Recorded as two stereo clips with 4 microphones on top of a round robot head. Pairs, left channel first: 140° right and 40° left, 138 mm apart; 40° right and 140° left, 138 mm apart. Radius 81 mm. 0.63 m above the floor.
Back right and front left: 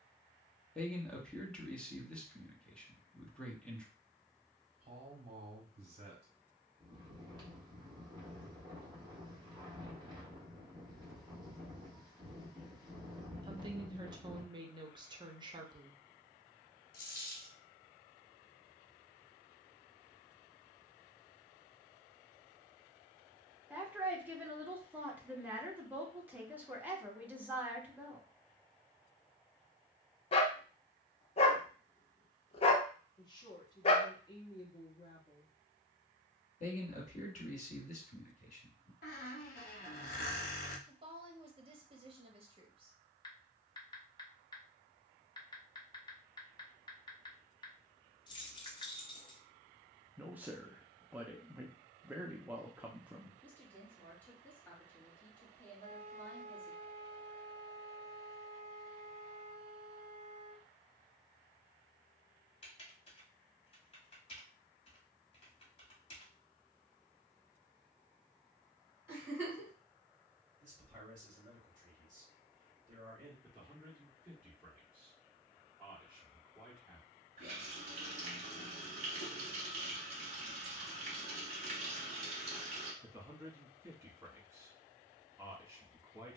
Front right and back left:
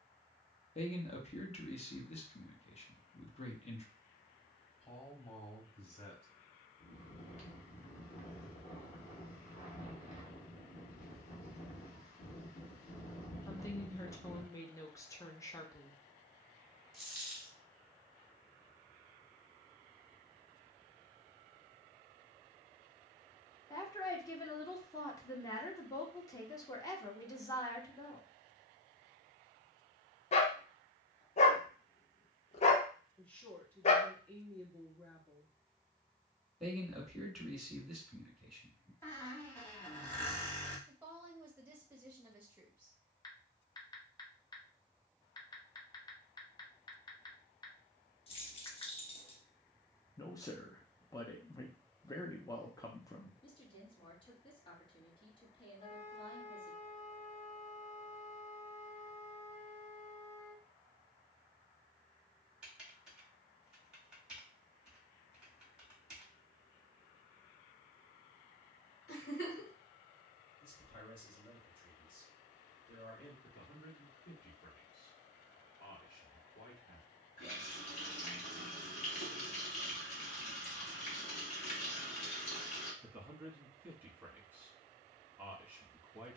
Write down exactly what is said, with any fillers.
Fagin appeared to receive this communication with great interest. Pall Mall Gazette. Something in her tone made Noakes turn sharply. After I have given a little thought to the matter, the boat will take us wherever we desire to go. In short, it is an amiable rabble. Fagin appeared to receive this communication. The following was the disposition of his troops. No, sir, but it might very well come from... Mister Dinsmore took this opportunity to pay another flying visit. This papyrus is a medical treatise. There are in... With a hundred and fifty francs, I shall be quite happy. With a hundred and fifty francs, I shall be quite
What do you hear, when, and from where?
0.8 s a man speaking: 60° right, 0.9 m
4.8 s a man speaking: straight ahead, 1.8 m
6.8 s snoring: 15° right, 1.4 m
13.4 s a woman speaking: 10° left, 0.7 m
16.9 s a dropped coin: 130° right, 1.3 m
23.7 s a woman speaking: 20° right, 0.9 m
30.3 s a dog barking: 85° right, 0.5 m
33.2 s a woman speaking: 115° right, 1.2 m
36.6 s a man speaking: 130° right, 1.7 m
39.0 s a squeak: 115° right, 0.8 m
40.9 s a woman speaking: 65° left, 0.7 m
43.2 s typing on a keyboard: 90° right, 0.9 m
48.3 s keys jangling: 85° right, 0.8 m
50.2 s a man speaking: 20° right, 0.5 m
53.4 s a woman speaking: 65° right, 1.4 m
55.8 s a flute: straight ahead, 1.6 m
62.6 s typing on a keyboard: 140° right, 1.5 m
69.1 s a giggle: 35° right, 1.9 m
70.6 s a man speaking: 45° right, 1.8 m
73.4 s a man speaking: 35° right, 1.5 m
77.4 s a running tap: straight ahead, 1.3 m
83.0 s a man speaking: 80° left, 1.1 m